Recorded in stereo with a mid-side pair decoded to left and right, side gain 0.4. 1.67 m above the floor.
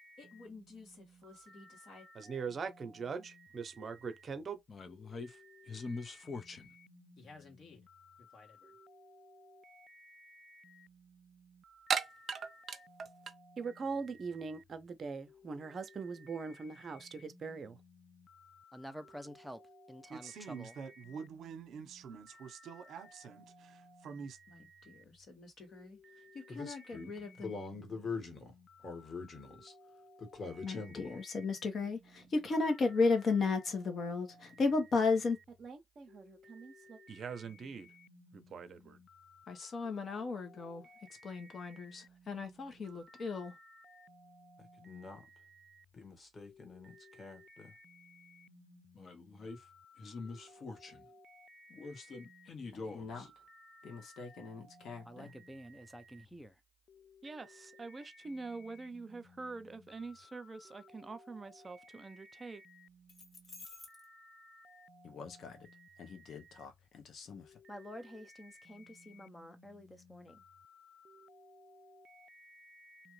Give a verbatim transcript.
It wouldn't do, said Felicity decidedly. As near as I can judge, Miss Margaret Kendall. My life is a misfortune. He has indeed, replied Edward. He recalled the evening of the day when her husband was borne from the house to his burial. A never-present help in time of trouble. It seems that woodwind instruments were still absent from these... My dear, said Mister Gray, you cannot get rid of the... belonged the virginal, or virginals, the clavicembalo. My dear, said Mister Gray, you cannot get rid of the gnats of the world. They will buzz and... At length they heard her coming slowly. He has indeed, replied Edward. I saw him an hour ago, explained Blinders, and I thought he looked ill. I could not be mistaken in its character. My life is a misfortune, worse than any dog's. I could not be mistaken in its character. I like it being as I can hear. Yes, I wish to know whether you have heard of any service I can offer myself to undertake. He was guided, and he did talk, and to some effect. My Lord Hastings came to see Mamma early this morning.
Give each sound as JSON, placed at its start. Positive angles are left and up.
{"t": 0.2, "sound": "a woman speaking", "azimuth_deg": 55, "distance_m": 1.9}
{"t": 2.1, "sound": "a man speaking", "azimuth_deg": -50, "distance_m": 0.8}
{"t": 4.7, "sound": "a man speaking", "azimuth_deg": 35, "distance_m": 0.8}
{"t": 7.2, "sound": "a man speaking", "azimuth_deg": 50, "distance_m": 1.7}
{"t": 11.9, "sound": "a chime", "azimuth_deg": -55, "distance_m": 0.6}
{"t": 13.6, "sound": "a woman speaking", "azimuth_deg": -50, "distance_m": 0.6}
{"t": 18.7, "sound": "a man speaking", "azimuth_deg": -5, "distance_m": 0.5}
{"t": 20.1, "sound": "a man speaking", "azimuth_deg": -70, "distance_m": 0.9}
{"t": 24.5, "sound": "a woman speaking", "azimuth_deg": 55, "distance_m": 1.7}
{"t": 26.5, "sound": "a man speaking", "azimuth_deg": 35, "distance_m": 1.8}
{"t": 30.6, "sound": "a woman speaking", "azimuth_deg": 45, "distance_m": 1.3}
{"t": 35.5, "sound": "a woman speaking", "azimuth_deg": -50, "distance_m": 0.6}
{"t": 37.1, "sound": "a man speaking", "azimuth_deg": -55, "distance_m": 0.6}
{"t": 39.5, "sound": "a woman speaking", "azimuth_deg": 45, "distance_m": 1.1}
{"t": 44.6, "sound": "a man speaking", "azimuth_deg": 20, "distance_m": 1.4}
{"t": 48.9, "sound": "a man speaking", "azimuth_deg": 50, "distance_m": 1.5}
{"t": 52.7, "sound": "a man speaking", "azimuth_deg": 70, "distance_m": 1.4}
{"t": 55.0, "sound": "a man speaking", "azimuth_deg": -5, "distance_m": 0.7}
{"t": 57.2, "sound": "a woman speaking", "azimuth_deg": -30, "distance_m": 0.6}
{"t": 63.1, "sound": "keys jangling", "azimuth_deg": 45, "distance_m": 1.6}
{"t": 65.0, "sound": "a man speaking", "azimuth_deg": 60, "distance_m": 1.0}
{"t": 67.7, "sound": "a woman speaking", "azimuth_deg": 15, "distance_m": 0.8}